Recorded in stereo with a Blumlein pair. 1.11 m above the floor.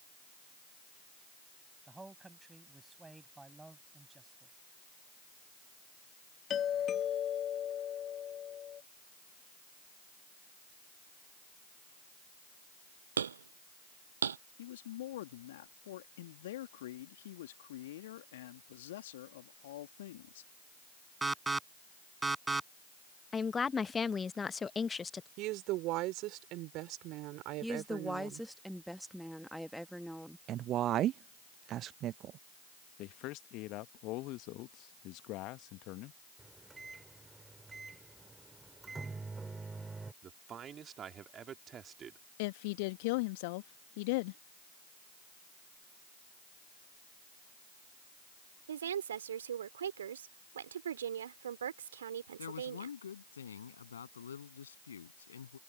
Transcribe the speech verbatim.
The whole country was swayed by love and justice. He was more than that, for in their creed he was creator and possessor of all things. I am glad my family is not so anxious to... He is the wisest and best man I have ever known. He is the wisest and best man I have ever known. And why? Asked Nickel. They first ate up all his oats, his grass and turnip. The finest I have ever tested. If he did kill himself, he did. His ancestors, who were Quakers, went to Virginia from Berks County, Pennsylvania. There was one good thing about the little disputes in which...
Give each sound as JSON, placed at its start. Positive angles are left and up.
{"t": 1.9, "sound": "a man speaking", "azimuth_deg": -10}
{"t": 6.5, "sound": "a doorbell", "azimuth_deg": 25}
{"t": 13.2, "sound": "hammering", "azimuth_deg": -65}
{"t": 14.6, "sound": "a man speaking", "azimuth_deg": 55}
{"t": 21.2, "sound": "an alarm", "azimuth_deg": -10}
{"t": 23.3, "sound": "a woman speaking", "azimuth_deg": 15}
{"t": 25.4, "sound": "a woman speaking", "azimuth_deg": -40}
{"t": 27.6, "sound": "a woman speaking", "azimuth_deg": 0}
{"t": 30.5, "sound": "a woman speaking", "azimuth_deg": -30}
{"t": 33.0, "sound": "a man speaking", "azimuth_deg": 40}
{"t": 36.4, "sound": "a microwave", "azimuth_deg": -10}
{"t": 40.2, "sound": "a man speaking", "azimuth_deg": -25}
{"t": 42.4, "sound": "a woman speaking", "azimuth_deg": 50}
{"t": 48.7, "sound": "a woman speaking", "azimuth_deg": -65}
{"t": 52.4, "sound": "a woman speaking", "azimuth_deg": 70}